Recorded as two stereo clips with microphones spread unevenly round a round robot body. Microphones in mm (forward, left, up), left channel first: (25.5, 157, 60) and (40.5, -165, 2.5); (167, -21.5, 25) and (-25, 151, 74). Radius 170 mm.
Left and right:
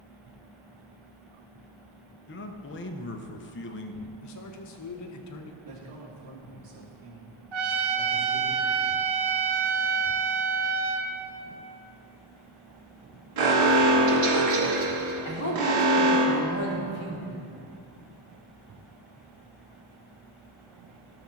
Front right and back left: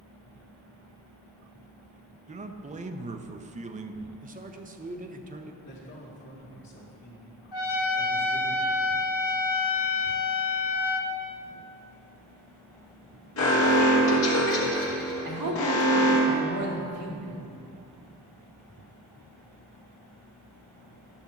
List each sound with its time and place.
2.3 s a man speaking: 90° left, 0.7 m
4.2 s a man speaking: 75° left, 1.0 m
5.6 s a man speaking: 85° right, 2.5 m
7.5 s a trumpet: 75° right, 0.8 m
13.4 s an alarm: 75° right, 2 m
15.2 s a man speaking: 135° left, 1.9 m